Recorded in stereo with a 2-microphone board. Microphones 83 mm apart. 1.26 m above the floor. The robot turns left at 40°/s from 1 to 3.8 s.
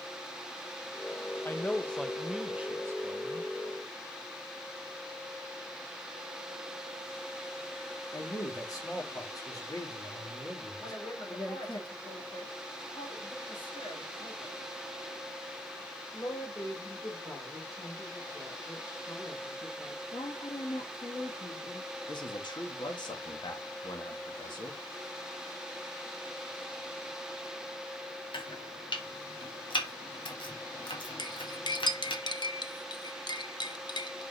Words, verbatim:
I know it's like me shit's going. I knew that smallpox was raging among the Indians, and that it could. Laura bade him goodbye and turned to report that Diana did that. Why had I not told you? This is a true blood-sucking pack, one out, Professor.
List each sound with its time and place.
1.4 s a man speaking: 30° left, 0.9 m; by 3.5 s 55° right, 0.9 m
8.1 s a man speaking: 45° left (ahead or behind), 3 m
10.8 s a woman speaking: 75° left (ahead or behind), 5 m
16.1 s a woman speaking: 40° left (ahead or behind), 4 m
20.1 s a woman speaking: 60° left (ahead or behind), 2.0 m
22.1 s a man speaking: 65° left (ahead or behind), 2.5 m
28.3 s chopping: 75° left (ahead or behind), 2 m
31.2 s cutlery clinking: 60° left (ahead or behind), 0.9 m